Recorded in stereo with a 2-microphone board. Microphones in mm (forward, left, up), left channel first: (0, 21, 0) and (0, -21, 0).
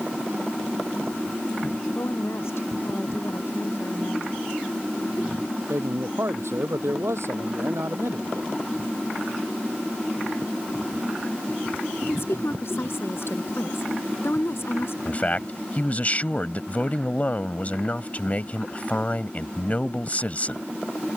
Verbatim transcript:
Begging your pardon, sir, but there was someone there not a minute ago. Can speak more precisely as to the place, though in this I must... In fact, he was assured that voting alone was enough to make him a fine and noble citizen.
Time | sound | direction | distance
1.9 | a woman speaking | 75° left (ahead or behind) | ?
5.7 | a man speaking | 80° right | ?
12.0 | a woman speaking | 70° left (ahead or behind) | ?
15.1 | a man speaking | 35° left (ahead or behind) | ?